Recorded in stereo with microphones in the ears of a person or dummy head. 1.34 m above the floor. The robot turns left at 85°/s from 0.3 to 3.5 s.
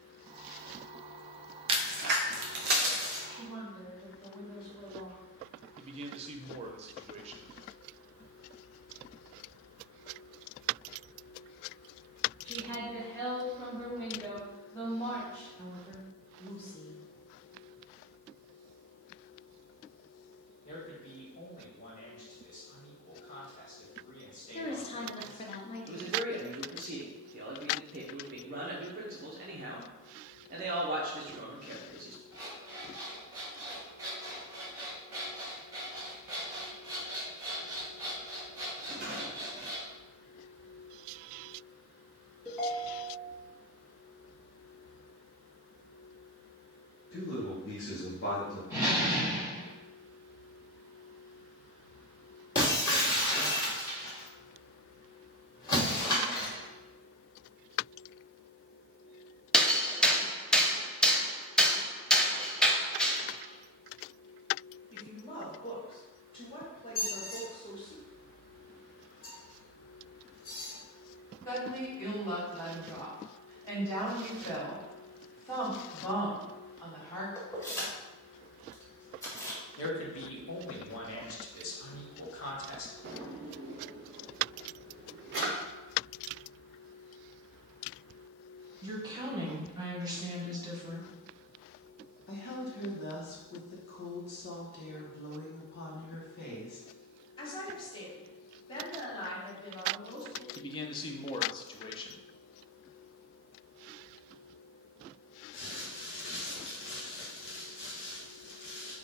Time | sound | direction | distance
1.7 | a crack | 35° right (ahead or behind) | 0.7 m
3.3 | a woman speaking | 20° right (ahead or behind) | 1.4 m
5.8 | a man speaking | 40° right (ahead or behind) | 0.6 m
12.4 | a woman speaking | 15° left (ahead or behind) | 1.0 m
15.6 | a woman speaking | 10° left (ahead or behind) | 1.1 m
20.6 | a man speaking | 40° left (ahead or behind) | 1.2 m
24.5 | a woman speaking | 35° left (ahead or behind) | 0.7 m
25.9 | a man speaking | 40° right (ahead or behind) | 0.8 m
32.3 | an alarm clock | 15° right (ahead or behind) | 1.0 m
38.8 | a rattle | 50° right (ahead or behind) | 1.4 m
42.5 | a ringtone | 5° right (ahead or behind) | 1.3 m
47.1 | a man speaking | 55° left (ahead or behind) | 0.8 m
48.7 | a door slam | 10° right (ahead or behind) | 1.6 m
52.5 | breaking glass | 20° left (ahead or behind) | 1.4 m
59.5 | hammering | 5° left (ahead or behind) | 0.6 m
64.9 | a woman speaking | 25° left (ahead or behind) | 1.3 m
67.0 | a squeak | 50° left (ahead or behind) | 0.8 m
71.5 | a woman speaking | 15° left (ahead or behind) | 1.7 m
77.3 | keys jangling | 15° left (ahead or behind) | 1.7 m
79.8 | a man speaking | 75° left (ahead or behind) | 1.0 m
83.0 | a drawer | 55° right (ahead or behind) | 0.7 m
88.8 | a woman speaking | 25° right (ahead or behind) | 0.9 m
92.3 | a woman speaking | 55° left (ahead or behind) | 0.8 m
97.4 | a woman speaking | 25° left (ahead or behind) | 1.3 m
100.5 | a man speaking | 25° left (ahead or behind) | 0.6 m
105.5 | crumpling | 55° left (ahead or behind) | 0.9 m